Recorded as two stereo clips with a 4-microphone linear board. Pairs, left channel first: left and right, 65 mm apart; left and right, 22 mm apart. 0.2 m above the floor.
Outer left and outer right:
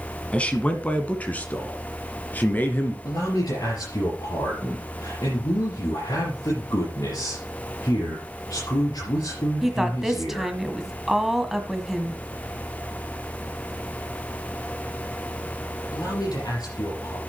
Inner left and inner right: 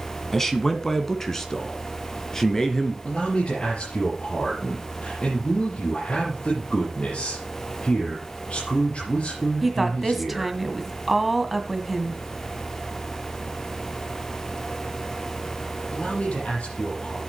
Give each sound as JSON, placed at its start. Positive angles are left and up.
{"t": 0.3, "sound": "a man speaking", "side_deg": 15, "distance_m": 1.5}
{"t": 3.0, "sound": "a man speaking", "side_deg": 70, "distance_m": 5.0}
{"t": 9.6, "sound": "a woman speaking", "side_deg": -5, "distance_m": 1.6}
{"t": 15.9, "sound": "a man speaking", "side_deg": 80, "distance_m": 5.5}